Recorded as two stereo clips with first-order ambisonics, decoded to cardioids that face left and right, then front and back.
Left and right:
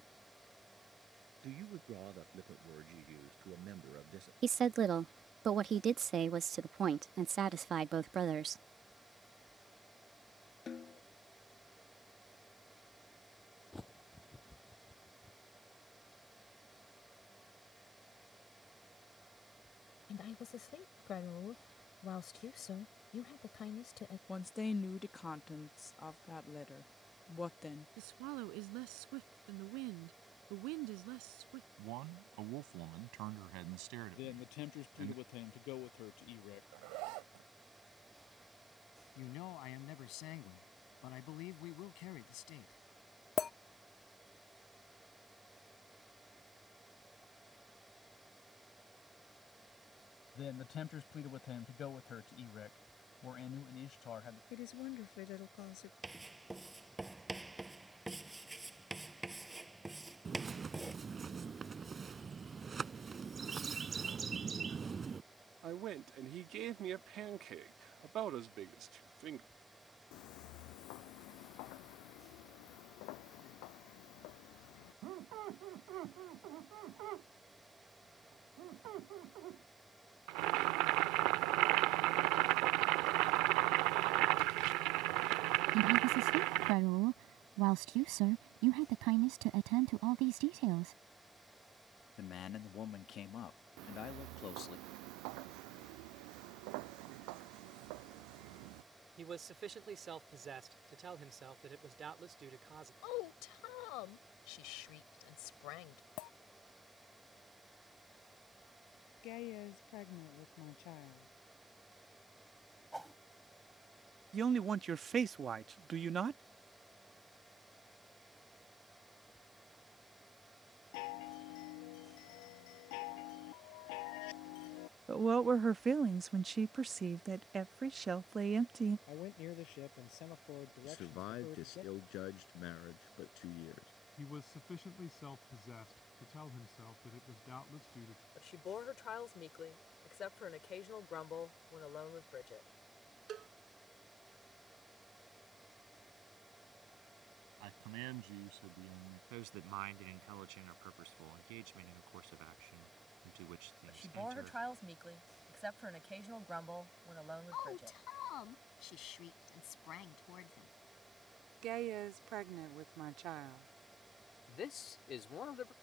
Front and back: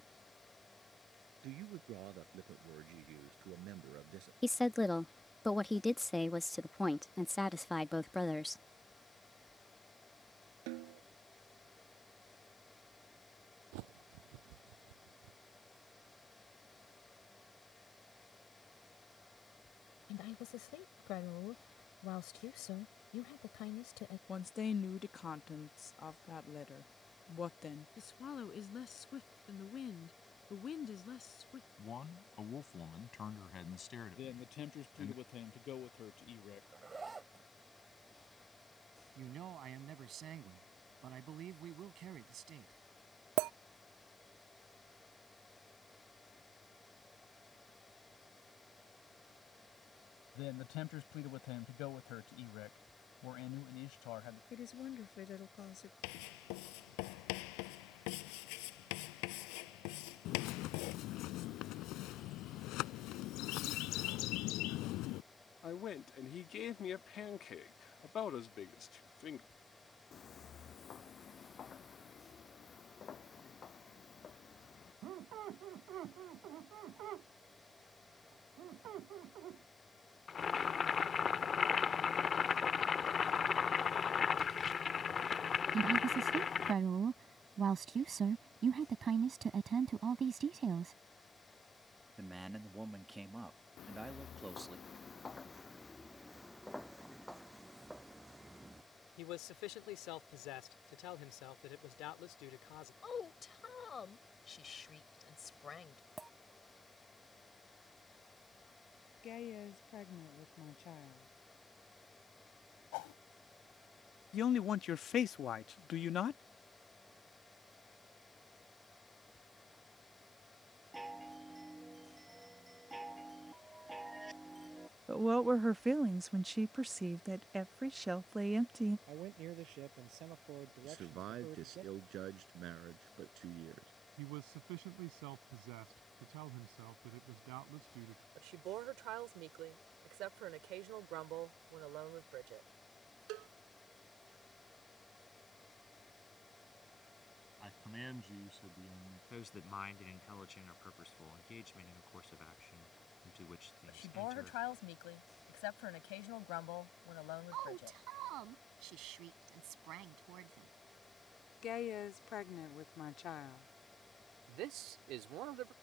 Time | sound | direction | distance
1.4 | a man speaking | 140° right | ?
4.4 | a woman speaking | 80° right | ?
10.7 | a snare drum | 160° left | ?
13.7 | a bird | 175° left | ?
20.1 | a woman speaking | 30° left | ?
24.3 | a woman speaking | 30° left | ?
28.0 | a woman speaking | 65° right | ?
31.8 | a man speaking | 65° right | ?
34.1 | a man speaking | 55° left | ?
36.7 | a zipper | 105° right | ?
39.1 | a man speaking | 125° left | ?
43.4 | a clink | 160° left | ?
50.4 | a man speaking | 30° left | ?
54.5 | a woman speaking | 55° left | ?
56.0 | writing | 5° right | ?
60.2 | a bird | 20° right | ?
65.6 | a man speaking | 50° right | ?
70.1 | footsteps | 60° left | ?
75.0 | a squeak | 130° right | ?
80.3 | boiling | 70° right | ?
85.7 | a woman speaking | 115° right | ?
92.2 | a man speaking | 100° left | ?
93.8 | footsteps | 60° right | ?
99.2 | a man speaking | 25° right | ?
103.0 | a woman speaking | 70° left | ?
106.2 | a clink | 100° left | ?
109.2 | a woman speaking | 55° left | ?
112.9 | a whoosh | 5° right | ?
114.3 | a man speaking | 35° right | ?
120.9 | a chime | 95° left | ?
125.1 | a woman speaking | 110° right | ?
129.1 | a man speaking | 135° left | ?
130.8 | a man speaking | 130° left | ?
134.2 | a man speaking | 165° left | ?
138.3 | a woman speaking | 150° left | ?
143.3 | a cowbell | 150° right | ?
147.6 | a man speaking | 95° right | ?
149.3 | a man speaking | 75° right | ?
153.9 | a woman speaking | 5° right | ?
157.5 | a woman speaking | 140° left | ?
161.6 | a woman speaking | 50° right | ?
164.5 | a man speaking | 145° left | ?